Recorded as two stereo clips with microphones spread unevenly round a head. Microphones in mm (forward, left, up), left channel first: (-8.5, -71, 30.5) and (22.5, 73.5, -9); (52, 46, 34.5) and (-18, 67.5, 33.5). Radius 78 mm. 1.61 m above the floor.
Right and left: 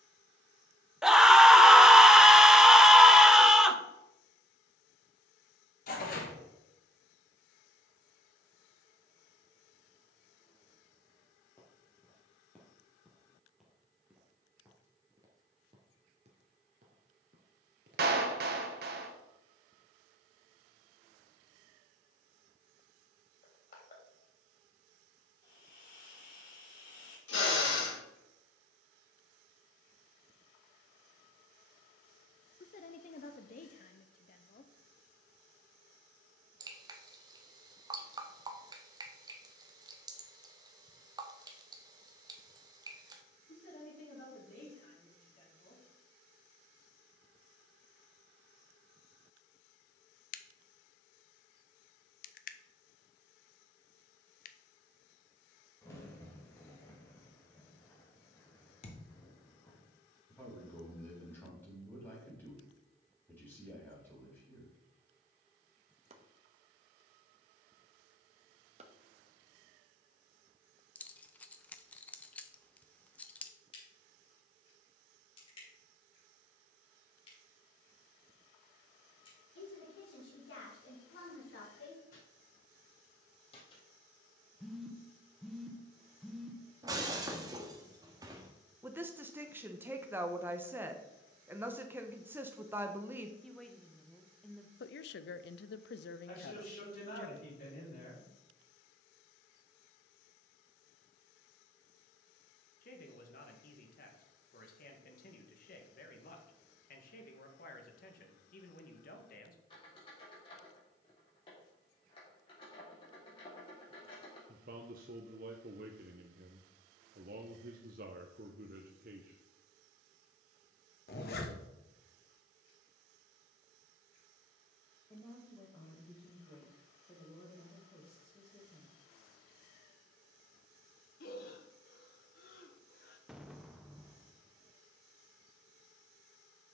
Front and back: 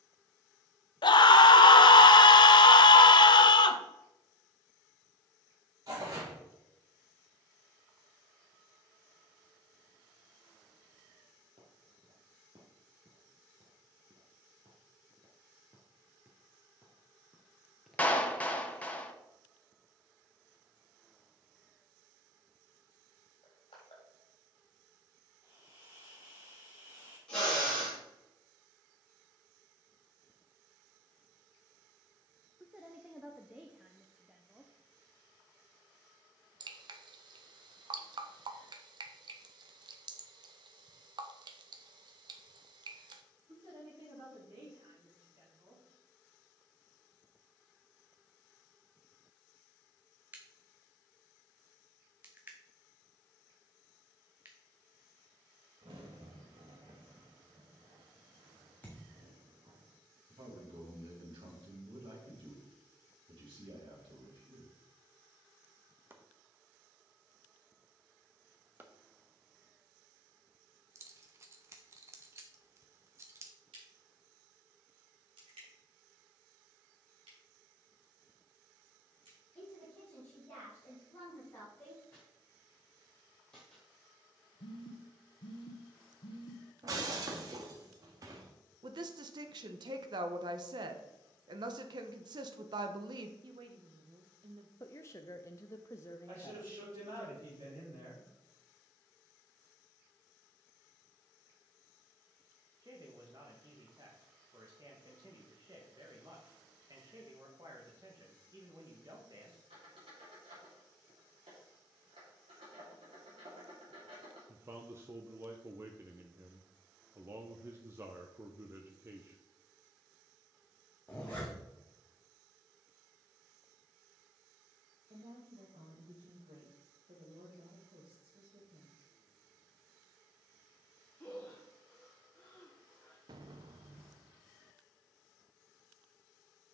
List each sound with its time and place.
1.0 s a scream: 5° right, 0.8 m
5.9 s tearing paper: 135° right, 1.8 m
11.6 s footsteps: 165° right, 3 m; by 19.0 s 60° left, 2.5 m
18.0 s a clap: 55° left, 1.3 m
23.4 s crushing: 65° right, 3 m
25.4 s a hiss: 140° right, 5 m
27.3 s a drill: 100° right, 3 m
32.6 s a woman speaking: 115° right, 0.5 m
36.6 s dripping: 145° left, 1.0 m
43.5 s a woman speaking: 140° right, 4.5 m
50.3 s a crack: 115° right, 0.6 m
55.8 s a crack: 175° right, 2.5 m
58.8 s a thud: 95° right, 1.4 m
60.3 s a man speaking: straight behind, 4 m
66.1 s chopping: 120° left, 1.0 m
71.0 s keys jangling: 150° right, 0.6 m
73.7 s a crack: 155° right, 4.5 m
79.5 s a woman speaking: 90° right, 3 m
82.1 s footsteps: 95° right, 3.5 m; by 83.8 s 100° right, 2 m
84.6 s a phone buzzing: 15° right, 1.0 m
86.8 s breaking glass: 155° left, 1.3 m
88.8 s a woman speaking: 165° left, 0.9 m
93.4 s a woman speaking: straight behind, 1.0 m
94.8 s a woman speaking: 80° right, 0.5 m
96.3 s a man speaking: 135° right, 4.5 m
102.8 s a man speaking: 130° right, 1.6 m
109.7 s a squeak: 155° right, 3.5 m
114.5 s a man speaking: 115° left, 0.8 m
121.1 s a zipper: 95° right, 1.6 m
125.1 s a woman speaking: 170° right, 2 m
131.2 s breathing: 95° right, 0.9 m
133.3 s an explosion: 175° left, 0.6 m